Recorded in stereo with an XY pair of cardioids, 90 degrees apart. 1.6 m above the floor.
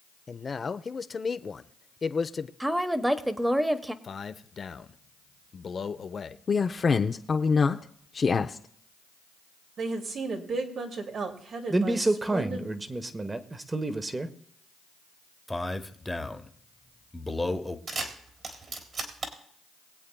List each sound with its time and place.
0.3 s a man speaking: 35° left, 0.7 m
2.6 s a woman speaking: 10° right, 1.2 m
4.0 s a man speaking: 45° left, 1.0 m
6.5 s a man speaking: 35° left, 0.7 m
9.8 s a woman speaking: 65° right, 2.5 m
11.7 s a man speaking: 25° right, 1.2 m
15.5 s a man speaking: 10° left, 1.2 m
17.9 s a camera shutter: 50° right, 3.5 m